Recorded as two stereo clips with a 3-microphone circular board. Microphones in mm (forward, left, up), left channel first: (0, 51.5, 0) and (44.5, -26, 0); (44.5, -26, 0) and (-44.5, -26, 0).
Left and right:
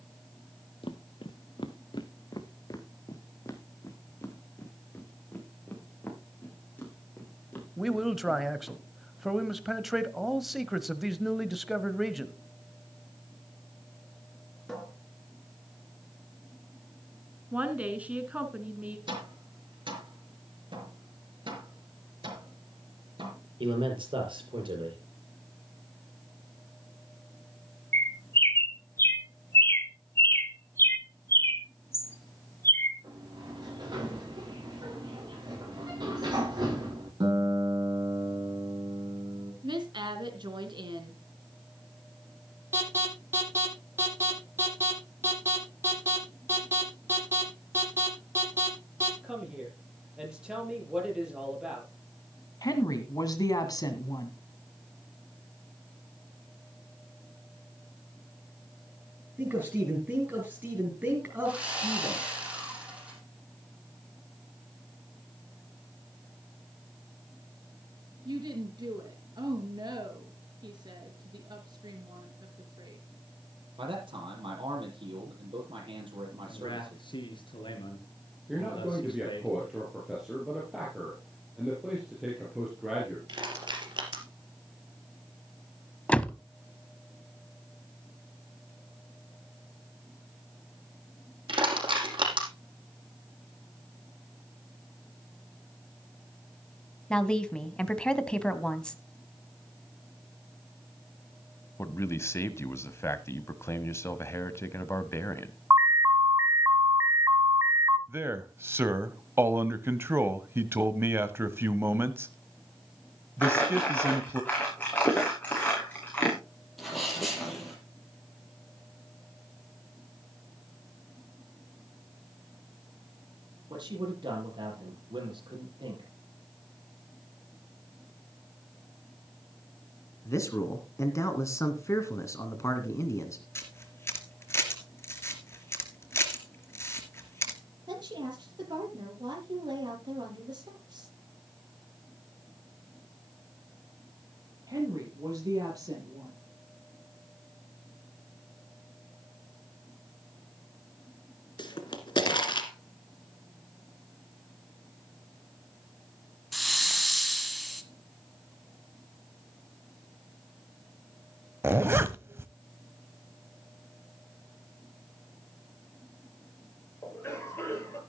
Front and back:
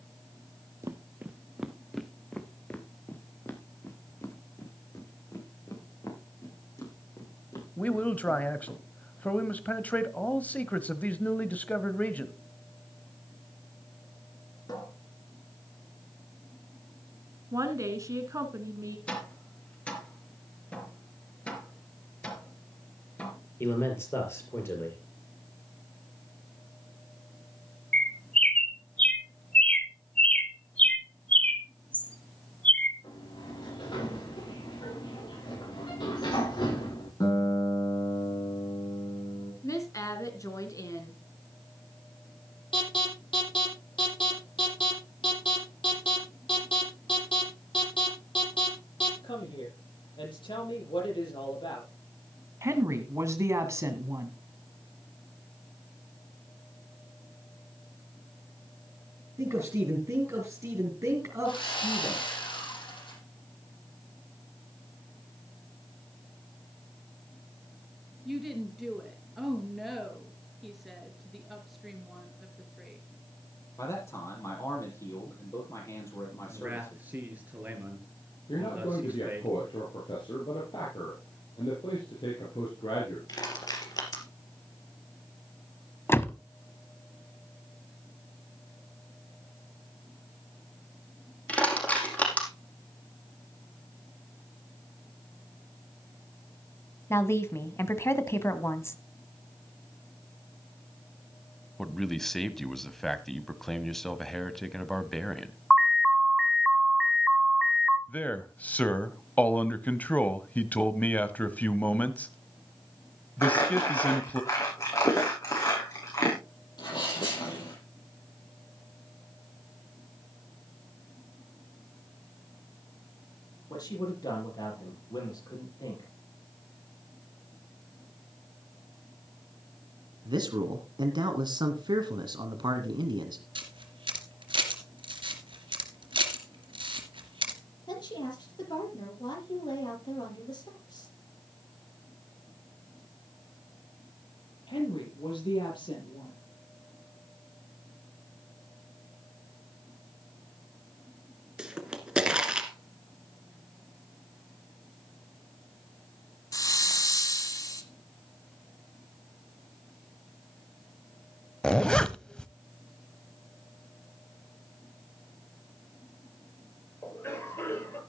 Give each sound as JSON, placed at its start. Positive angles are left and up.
{"t": 0.8, "sound": "footsteps", "azimuth_deg": 125, "distance_m": 1.5}
{"t": 7.8, "sound": "a man speaking", "azimuth_deg": 20, "distance_m": 1.0}
{"t": 14.7, "sound": "a cupboard door", "azimuth_deg": 35, "distance_m": 4.0}
{"t": 17.5, "sound": "a woman speaking", "azimuth_deg": -130, "distance_m": 2.0}
{"t": 19.1, "sound": "tapping", "azimuth_deg": -75, "distance_m": 4.5}
{"t": 23.6, "sound": "a man speaking", "azimuth_deg": -60, "distance_m": 5.5}
{"t": 27.9, "sound": "a bird", "azimuth_deg": 70, "distance_m": 1.4}
{"t": 33.0, "sound": "a sliding door", "azimuth_deg": -25, "distance_m": 7.0}
{"t": 37.2, "sound": "a guitar", "azimuth_deg": -40, "distance_m": 3.0}
{"t": 39.6, "sound": "a woman speaking", "azimuth_deg": -45, "distance_m": 3.0}
{"t": 42.7, "sound": "an alarm", "azimuth_deg": 0, "distance_m": 9.5}
{"t": 49.2, "sound": "a woman speaking", "azimuth_deg": 20, "distance_m": 7.5}
{"t": 52.6, "sound": "a woman speaking", "azimuth_deg": 135, "distance_m": 2.5}
{"t": 59.4, "sound": "a man speaking", "azimuth_deg": -125, "distance_m": 4.5}
{"t": 61.5, "sound": "sawing", "azimuth_deg": 15, "distance_m": 6.0}
{"t": 68.2, "sound": "a woman speaking", "azimuth_deg": -90, "distance_m": 5.0}
{"t": 73.8, "sound": "a man speaking", "azimuth_deg": -50, "distance_m": 5.5}
{"t": 76.5, "sound": "a man speaking", "azimuth_deg": 110, "distance_m": 4.5}
{"t": 78.5, "sound": "a man speaking", "azimuth_deg": 25, "distance_m": 4.5}
{"t": 83.3, "sound": "crushing", "azimuth_deg": -40, "distance_m": 4.0}
{"t": 86.1, "sound": "a door slam", "azimuth_deg": 50, "distance_m": 0.9}
{"t": 91.5, "sound": "crushing", "azimuth_deg": -70, "distance_m": 5.0}
{"t": 97.1, "sound": "a woman speaking", "azimuth_deg": 45, "distance_m": 1.6}
{"t": 101.8, "sound": "a man speaking", "azimuth_deg": 85, "distance_m": 1.1}
{"t": 105.7, "sound": "an alarm", "azimuth_deg": -95, "distance_m": 1.3}
{"t": 108.1, "sound": "a man speaking", "azimuth_deg": -50, "distance_m": 1.1}
{"t": 113.4, "sound": "crumpling", "azimuth_deg": 50, "distance_m": 6.0}
{"t": 116.8, "sound": "a sneeze", "azimuth_deg": 30, "distance_m": 6.0}
{"t": 123.7, "sound": "a man speaking", "azimuth_deg": -35, "distance_m": 6.5}
{"t": 130.2, "sound": "a man speaking", "azimuth_deg": 165, "distance_m": 2.0}
{"t": 133.6, "sound": "a camera shutter", "azimuth_deg": 175, "distance_m": 2.5}
{"t": 137.9, "sound": "a woman speaking", "azimuth_deg": -30, "distance_m": 6.5}
{"t": 144.7, "sound": "a woman speaking", "azimuth_deg": -15, "distance_m": 7.0}
{"t": 151.6, "sound": "a pop", "azimuth_deg": 100, "distance_m": 2.0}
{"t": 156.5, "sound": "a hiss", "azimuth_deg": 30, "distance_m": 1.6}
{"t": 161.6, "sound": "a zipper", "azimuth_deg": -65, "distance_m": 0.7}
{"t": 167.0, "sound": "a cough", "azimuth_deg": 60, "distance_m": 6.5}